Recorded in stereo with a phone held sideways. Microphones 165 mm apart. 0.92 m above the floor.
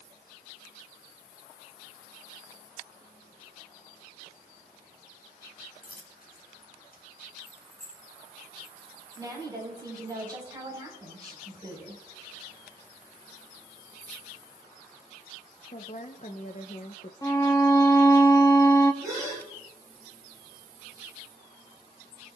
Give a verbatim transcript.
Nanny doesn't seem to know just how it happened, she concluded. Deborah, on the other hand, gets...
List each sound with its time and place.
5.8 s a dropped coin: 65° left (ahead or behind), 2.5 m
7.4 s keys jangling: 85° right, 2.5 m
9.2 s a woman speaking: 25° right (ahead or behind), 5.5 m
14.0 s a dropped coin: 75° right (ahead or behind), 2 m
15.7 s a woman speaking: 50° left (ahead or behind), 0.9 m
17.2 s a violin: 20° left (ahead or behind), 1.0 m
19.0 s a gasp: 20° right (ahead or behind), 5 m